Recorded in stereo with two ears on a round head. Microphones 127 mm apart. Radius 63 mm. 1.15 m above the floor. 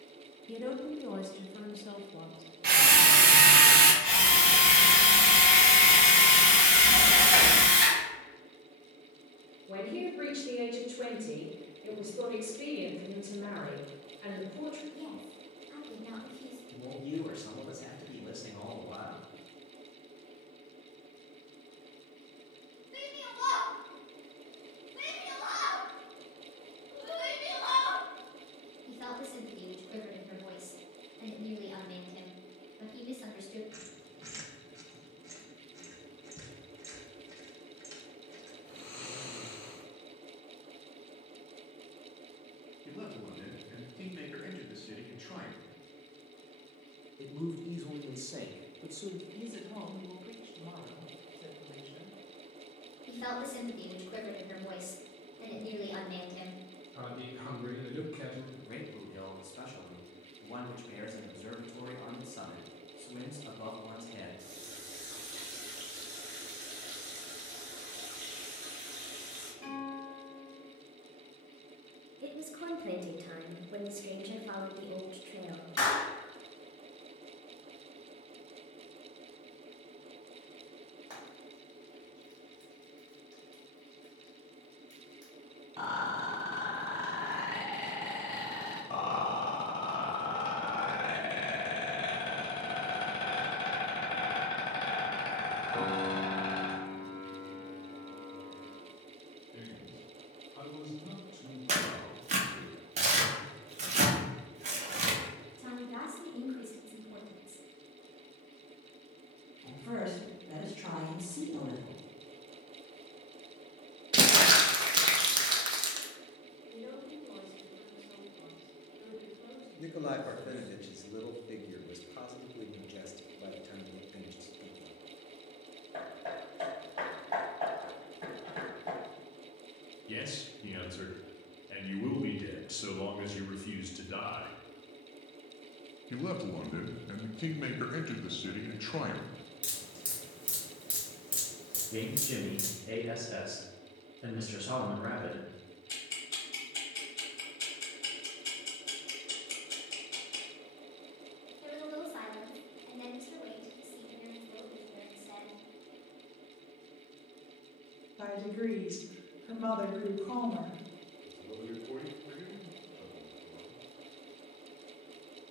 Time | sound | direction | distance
0.5 | a woman speaking | centre (ahead or behind) | 1.1 m
2.6 | a drill | 70° right (ahead or behind) | 0.5 m
4.0 | a drill | 10° right (ahead or behind) | 1.9 m
9.7 | a man speaking | 45° right (ahead or behind) | 1.0 m
14.9 | a woman speaking | 5° left (ahead or behind) | 1.6 m
16.7 | a man speaking | 35° left (ahead or behind) | 0.7 m
22.9 | a shout | 20° left (ahead or behind) | 1.5 m
28.9 | a woman speaking | centre (ahead or behind) | 1.7 m
33.7 | a squeak | 20° right (ahead or behind) | 0.5 m
38.6 | snoring | 15° left (ahead or behind) | 1.0 m
42.9 | a man speaking | 5° left (ahead or behind) | 1.0 m
47.2 | a man speaking | 20° right (ahead or behind) | 0.6 m
49.4 | a woman speaking | 10° right (ahead or behind) | 0.7 m
53.1 | a woman speaking | 35° left (ahead or behind) | 0.9 m
56.9 | a man speaking | 35° right (ahead or behind) | 0.7 m
58.5 | a man speaking | 50° left (ahead or behind) | 1.1 m
64.4 | a running tap | 55° right (ahead or behind) | 0.8 m
69.6 | a guitar | 10° right (ahead or behind) | 1.5 m
72.2 | a woman speaking | 65° right (ahead or behind) | 0.6 m
75.8 | a clap | 20° left (ahead or behind) | 1.9 m
81.1 | frying | 30° right (ahead or behind) | 1.4 m
85.8 | a rattle | 25° right (ahead or behind) | 1.4 m
88.9 | a rattle | 35° left (ahead or behind) | 1.1 m
95.7 | a piano | 15° left (ahead or behind) | 1.2 m
99.5 | a man speaking | 25° left (ahead or behind) | 1.4 m
101.7 | tearing paper | 50° right (ahead or behind) | 0.6 m
105.6 | a woman speaking | 25° right (ahead or behind) | 1.5 m
109.6 | a woman speaking | 5° right (ahead or behind) | 1.4 m
114.1 | crumpling | 30° right (ahead or behind) | 0.5 m
116.7 | a woman speaking | 15° right (ahead or behind) | 2 m
119.8 | a man speaking | 55° left (ahead or behind) | 0.6 m
125.9 | hammering | 35° right (ahead or behind) | 1.5 m
130.1 | a man speaking | 30° left (ahead or behind) | 0.7 m
136.1 | a man speaking | 30° left (ahead or behind) | 0.5 m
139.6 | dripping | 10° right (ahead or behind) | 1.0 m
141.9 | a man speaking | 45° right (ahead or behind) | 0.7 m
145.9 | ticking | 25° left (ahead or behind) | 1.0 m
151.6 | a woman speaking | 30° left (ahead or behind) | 1.2 m
158.2 | a woman speaking | 15° left (ahead or behind) | 1.4 m
161.2 | a man speaking | 10° left (ahead or behind) | 1.8 m